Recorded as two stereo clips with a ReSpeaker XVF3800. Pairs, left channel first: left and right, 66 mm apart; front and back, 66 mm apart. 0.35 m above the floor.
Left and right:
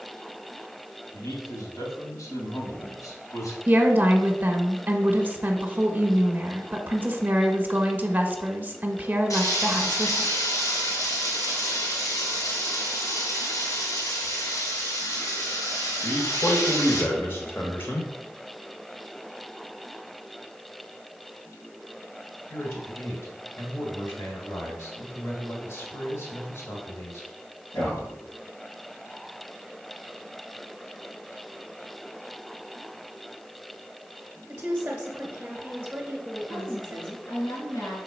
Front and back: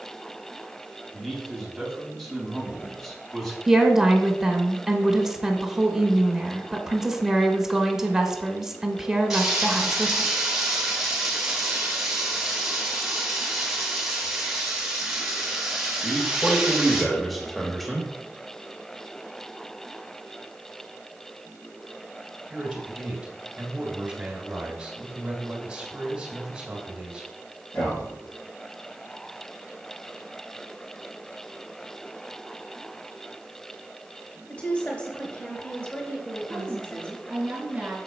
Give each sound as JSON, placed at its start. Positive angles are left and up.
{"t": 1.1, "sound": "a man speaking", "azimuth_deg": 85, "distance_m": 2.0}
{"t": 3.7, "sound": "a woman speaking", "azimuth_deg": -105, "distance_m": 1.0}
{"t": 9.3, "sound": "frying", "azimuth_deg": 90, "distance_m": 2.5}
{"t": 16.0, "sound": "a man speaking", "azimuth_deg": 85, "distance_m": 1.1}
{"t": 22.5, "sound": "a man speaking", "azimuth_deg": 110, "distance_m": 2.0}
{"t": 27.7, "sound": "a man speaking", "azimuth_deg": 45, "distance_m": 3.5}
{"t": 34.5, "sound": "a woman speaking", "azimuth_deg": -35, "distance_m": 1.2}
{"t": 36.5, "sound": "a woman speaking", "azimuth_deg": 110, "distance_m": 2.5}